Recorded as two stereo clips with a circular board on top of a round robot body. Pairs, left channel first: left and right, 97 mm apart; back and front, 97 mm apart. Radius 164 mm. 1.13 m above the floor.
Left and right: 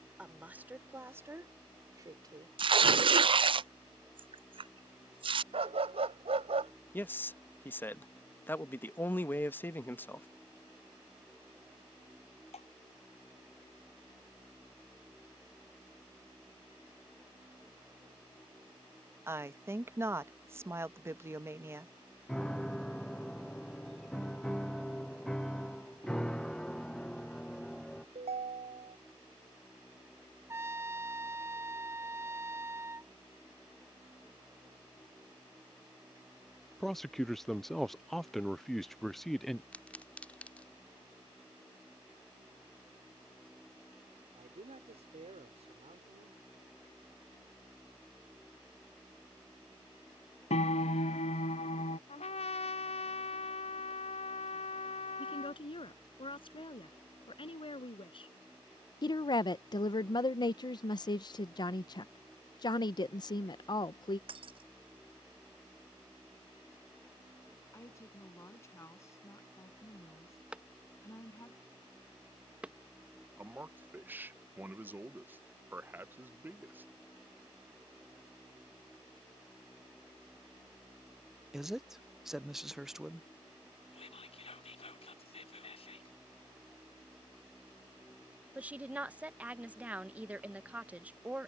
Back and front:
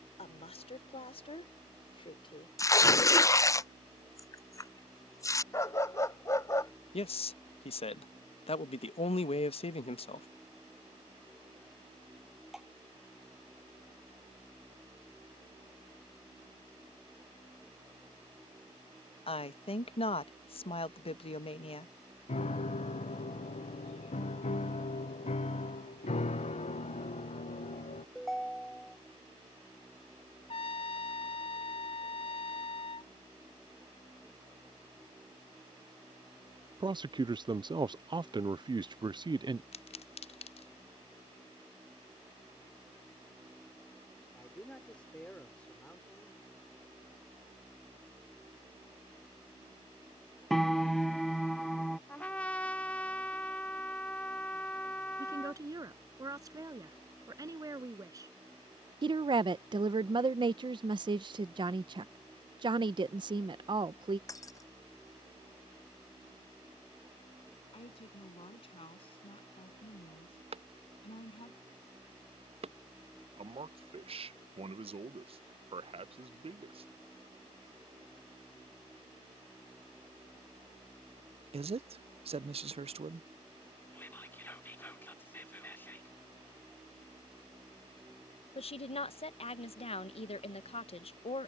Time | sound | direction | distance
0.2 | a woman speaking | 170° right | ?
2.6 | tearing paper | 125° right | ?
5.5 | a dog barking | 120° right | ?
6.9 | a man speaking | 160° left | ?
12.5 | dripping | 85° left | ?
19.3 | a woman speaking | 155° right | ?
22.3 | a piano | 175° left | ?
28.1 | a ringtone | 90° right | ?
30.5 | a trumpet | 155° right | ?
36.8 | a man speaking | straight ahead | ?
39.7 | a pop | 165° left | ?
44.4 | a man speaking | 100° right | ?
50.5 | a piano | 90° left | ?
52.1 | a trumpet | 105° left | ?
55.2 | a woman speaking | 55° left | ?
59.0 | a woman speaking | 40° left | ?
64.3 | breaking glass | 125° right | ?
67.7 | a woman speaking | 150° left | ?
70.5 | a clap | 10° right | ?
73.4 | a man speaking | 20° right | ?
81.5 | a man speaking | 5° right | ?
83.9 | whispering | 110° left | ?
88.5 | a woman speaking | 165° right | ?